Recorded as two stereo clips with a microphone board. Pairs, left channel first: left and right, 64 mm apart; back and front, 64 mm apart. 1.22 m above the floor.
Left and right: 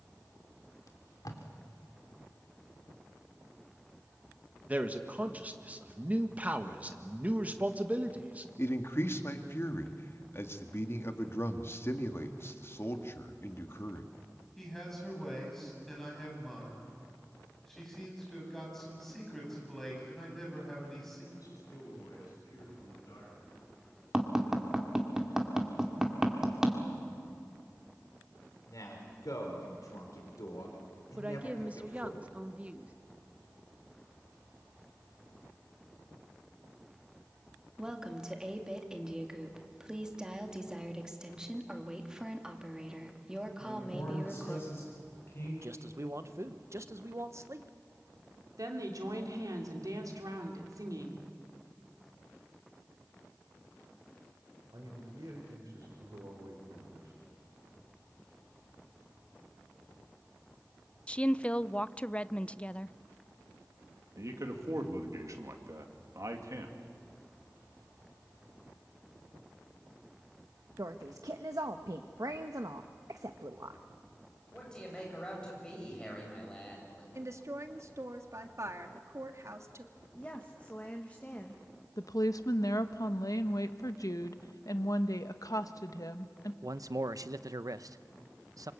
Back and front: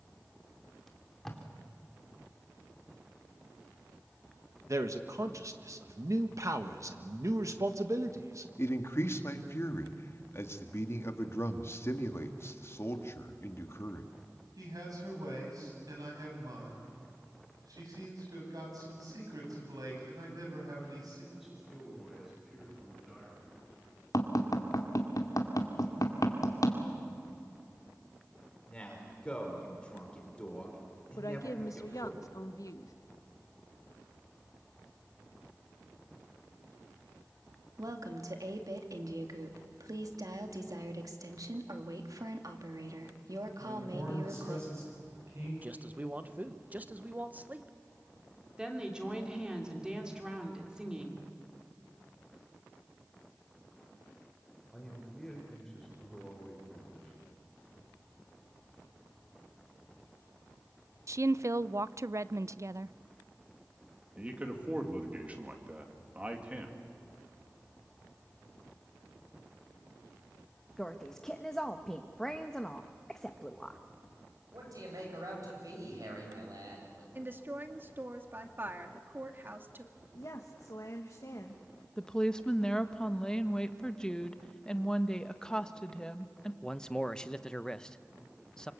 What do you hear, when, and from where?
0.9 s tape being pulled: 95° left, 2.5 m
4.7 s a man speaking: 25° right, 1.7 m
8.6 s a man speaking: 135° left, 1.8 m
14.6 s a man speaking: 5° left, 8 m
21.3 s a man speaking: 80° left, 9.5 m
24.1 s tapping: 170° right, 2 m
28.7 s a man speaking: 110° left, 4 m
31.2 s a woman speaking: 155° right, 1.1 m
37.8 s a woman speaking: 10° right, 2.5 m
43.6 s a man speaking: 40° left, 9.5 m
45.6 s a man speaking: 60° right, 1.2 m
48.6 s a woman speaking: 75° right, 3 m
54.7 s a man speaking: 95° right, 4.5 m
61.1 s a woman speaking: 25° left, 0.5 m
64.2 s a man speaking: 65° right, 2.5 m
70.8 s a woman speaking: 100° right, 1.0 m
74.5 s a man speaking: 15° left, 8 m
77.2 s a woman speaking: 55° right, 1.8 m
80.2 s a woman speaking: 155° left, 1.5 m
82.0 s a woman speaking: 105° left, 1.3 m
86.6 s a man speaking: 100° right, 0.8 m